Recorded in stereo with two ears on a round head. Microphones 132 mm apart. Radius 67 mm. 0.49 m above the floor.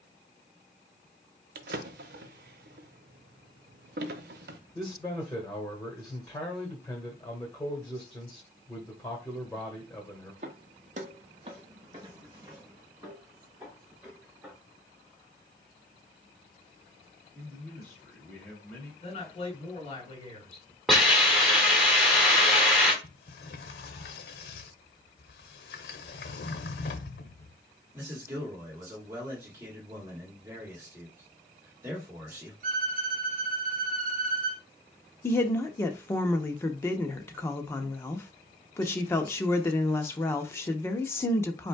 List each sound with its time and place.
1.6 s a drawer: 70° right (ahead or behind), 0.7 m
4.8 s a man speaking: 5° left (ahead or behind), 1.4 m
10.4 s footsteps: 50° right (ahead or behind), 0.7 m; by 14.6 s 5° right (ahead or behind), 2 m
17.4 s a man speaking: 10° left (ahead or behind), 2 m
19.0 s a man speaking: 40° left (ahead or behind), 2.5 m
20.9 s a hiss: centre (ahead or behind), 1.7 m
23.0 s a sliding door: 75° left (ahead or behind), 0.9 m
27.9 s a man speaking: 20° right (ahead or behind), 2 m
32.6 s a violin: 65° right (ahead or behind), 0.7 m
35.2 s a woman speaking: 15° left (ahead or behind), 0.7 m